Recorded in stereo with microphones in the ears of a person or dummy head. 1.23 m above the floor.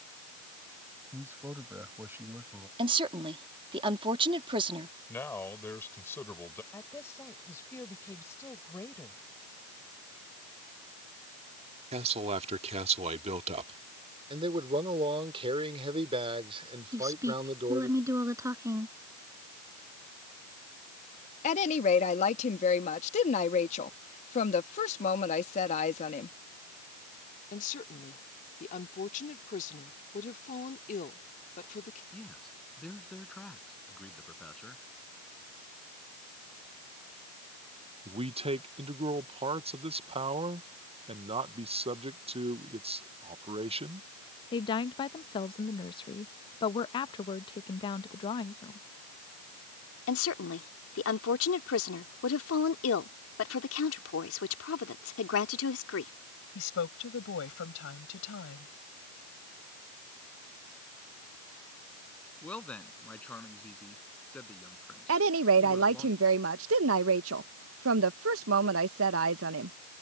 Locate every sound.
1.1 s a man speaking: 10° right (ahead or behind)
2.8 s a woman speaking: 25° right (ahead or behind)
5.1 s a man speaking: 10° left (ahead or behind)
6.7 s a woman speaking: 15° left (ahead or behind)
11.9 s a man speaking: 35° right (ahead or behind)
14.3 s a man speaking: 30° right (ahead or behind)
16.9 s a woman speaking: 15° right (ahead or behind)
21.4 s a woman speaking: 40° left (ahead or behind)
27.5 s a woman speaking: 45° left (ahead or behind)
32.1 s a man speaking: 5° left (ahead or behind)
38.0 s a man speaking: 30° right (ahead or behind)
44.5 s a woman speaking: 30° left (ahead or behind)
50.1 s a woman speaking: 85° left
56.5 s a woman speaking: 80° left
62.4 s a man speaking: 10° left (ahead or behind)
65.1 s a woman speaking: 80° right